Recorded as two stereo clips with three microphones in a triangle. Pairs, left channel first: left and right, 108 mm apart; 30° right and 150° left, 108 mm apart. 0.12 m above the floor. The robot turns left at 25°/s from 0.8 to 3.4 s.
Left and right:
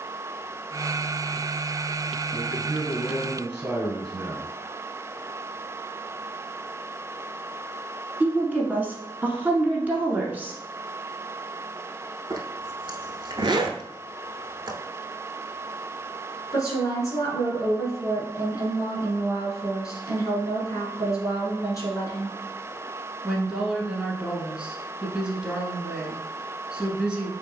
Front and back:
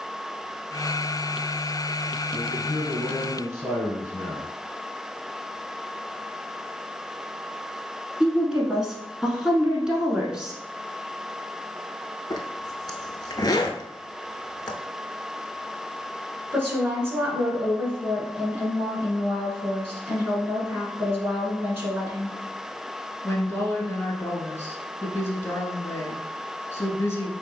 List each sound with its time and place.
2.3 s a man speaking: 30° right, 1.5 m; by 4.5 s 60° right, 1.5 m
8.2 s a woman speaking: 135° right, 1.1 m
12.3 s a zipper: 70° right, 0.6 m
16.5 s a woman speaking: 100° left, 1.8 m
23.2 s a woman speaking: 20° right, 1.1 m